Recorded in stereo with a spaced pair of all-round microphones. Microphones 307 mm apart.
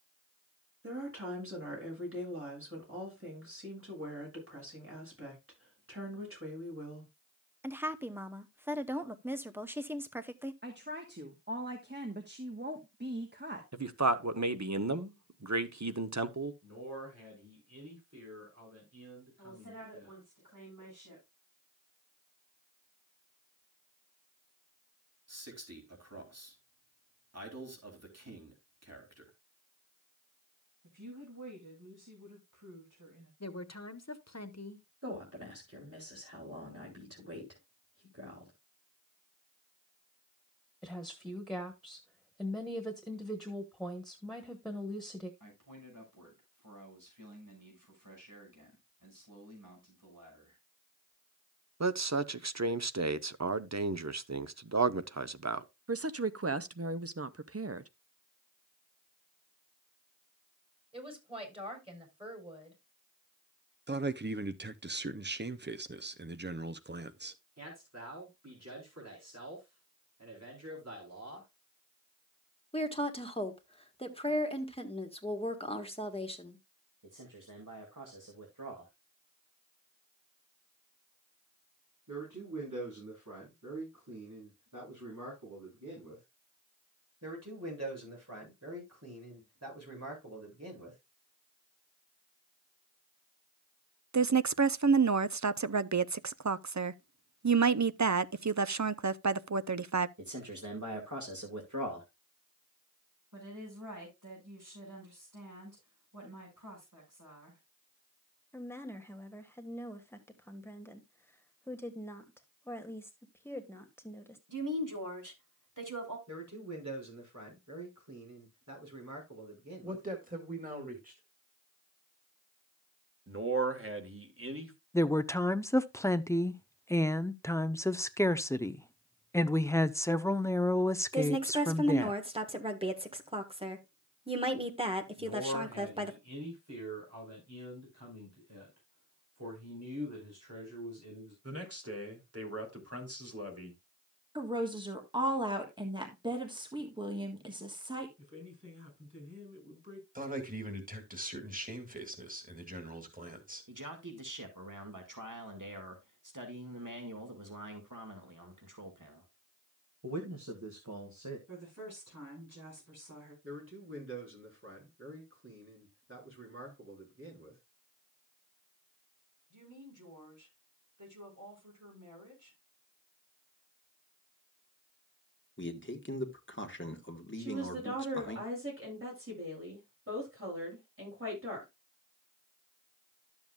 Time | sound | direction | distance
0.8 | a woman speaking | 45° right (ahead or behind) | 7 m
7.6 | a woman speaking | 5° right (ahead or behind) | 0.8 m
10.6 | a woman speaking | 35° right (ahead or behind) | 1.2 m
13.7 | a man speaking | 60° right (ahead or behind) | 0.9 m
16.6 | a man speaking | 50° right (ahead or behind) | 5.5 m
19.4 | a woman speaking | 85° right | 6.5 m
25.3 | a man speaking | 55° right (ahead or behind) | 3 m
30.8 | a woman speaking | 80° right | 2.5 m
33.4 | a woman speaking | 55° left (ahead or behind) | 0.9 m
35.0 | a woman speaking | 50° right (ahead or behind) | 3.5 m
40.8 | a woman speaking | centre (ahead or behind) | 1.2 m
45.4 | a man speaking | 85° right | 6 m
51.8 | a man speaking | 60° right (ahead or behind) | 0.7 m
55.9 | a woman speaking | 50° right (ahead or behind) | 0.6 m
60.9 | a woman speaking | 20° right (ahead or behind) | 4 m
63.9 | a man speaking | 35° right (ahead or behind) | 0.5 m
67.6 | a man speaking | 55° right (ahead or behind) | 4 m
72.7 | a woman speaking | 20° left (ahead or behind) | 1.7 m
77.0 | a man speaking | 85° right | 2.5 m
82.1 | a man speaking | 75° right (ahead or behind) | 7 m
87.2 | a man speaking | 55° right (ahead or behind) | 7.5 m
94.1 | a woman speaking | 65° right (ahead or behind) | 0.5 m
100.2 | a man speaking | 70° right (ahead or behind) | 2 m
103.3 | a woman speaking | 90° right | 5.5 m
108.5 | a woman speaking | 10° left (ahead or behind) | 1.6 m
114.5 | a woman speaking | 80° right | 3.5 m
116.3 | a man speaking | 65° right (ahead or behind) | 5.5 m
119.8 | a man speaking | 25° right (ahead or behind) | 1.8 m
123.3 | a man speaking | 45° right (ahead or behind) | 1.6 m
124.9 | a woman speaking | 10° left (ahead or behind) | 0.7 m
131.1 | a woman speaking | 20° right (ahead or behind) | 1.5 m
135.2 | a man speaking | 60° right (ahead or behind) | 5 m
141.4 | a man speaking | 50° right (ahead or behind) | 3 m
144.3 | a woman speaking | 15° right (ahead or behind) | 1.4 m
148.2 | a man speaking | 25° right (ahead or behind) | 6 m
150.2 | a man speaking | 25° right (ahead or behind) | 2.0 m
153.7 | a man speaking | 80° right | 2 m
160.0 | a man speaking | 65° right (ahead or behind) | 1.6 m
161.5 | a woman speaking | 55° right (ahead or behind) | 9 m
163.4 | a man speaking | 40° right (ahead or behind) | 4 m
169.5 | a woman speaking | 70° right (ahead or behind) | 5.5 m
175.6 | a man speaking | 40° left (ahead or behind) | 1.5 m
177.4 | a woman speaking | 45° right (ahead or behind) | 9 m